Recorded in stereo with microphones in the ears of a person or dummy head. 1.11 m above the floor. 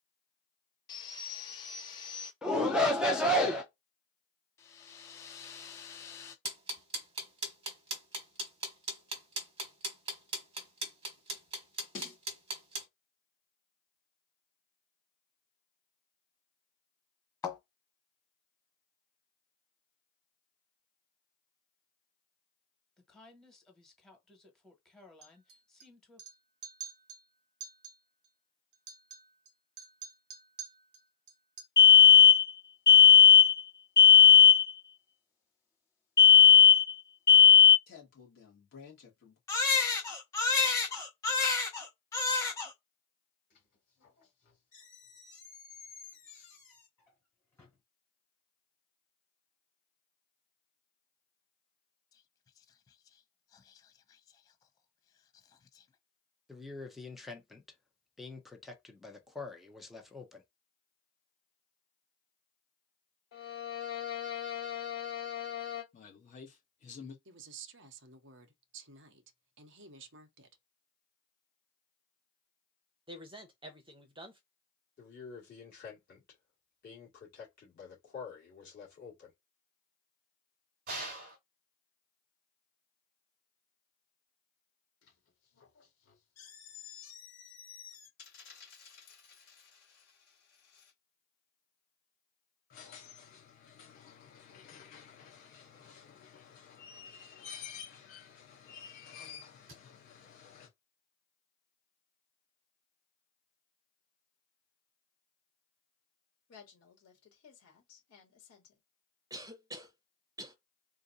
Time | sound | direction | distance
0.9 | sawing | 25° left (ahead or behind) | 0.9 m
2.4 | a shout | 5° right (ahead or behind) | 0.6 m
4.6 | a hair dryer | 20° left (ahead or behind) | 0.7 m
6.5 | ticking | 30° right (ahead or behind) | 1.1 m
11.9 | a snare drum | 30° left (ahead or behind) | 2.5 m
17.4 | a thud | 20° left (ahead or behind) | 1.8 m
23.0 | a woman speaking | 5° left (ahead or behind) | 1.4 m
25.2 | a clink | 45° right (ahead or behind) | 0.6 m
31.8 | a fire alarm | 15° left (ahead or behind) | 1.5 m
37.9 | a man speaking | 50° left (ahead or behind) | 2.0 m
39.5 | a baby crying | 20° left (ahead or behind) | 0.7 m
43.5 | a squeak | 45° left (ahead or behind) | 2.5 m
47.0 | a drawer | 15° left (ahead or behind) | 1.3 m
52.1 | whispering | 20° left (ahead or behind) | 0.7 m
56.5 | a man speaking | 5° right (ahead or behind) | 0.8 m
63.3 | a violin | 70° left (ahead or behind) | 2 m
65.9 | a man speaking | 35° left (ahead or behind) | 1.0 m
67.2 | a woman speaking | 70° right (ahead or behind) | 0.8 m
73.1 | a man speaking | 25° right (ahead or behind) | 0.7 m
75.0 | a man speaking | 50° left (ahead or behind) | 2 m
80.9 | a gunshot | 45° right (ahead or behind) | 1.1 m
85.0 | a squeak | 85° left | 1.7 m
88.2 | a dropped coin | 60° left (ahead or behind) | 2 m
92.7 | a squeak | 40° left (ahead or behind) | 0.7 m
99.7 | a thud | 50° right (ahead or behind) | 1.2 m
106.5 | a woman speaking | 80° left | 2.0 m
109.3 | a cough | 20° right (ahead or behind) | 0.9 m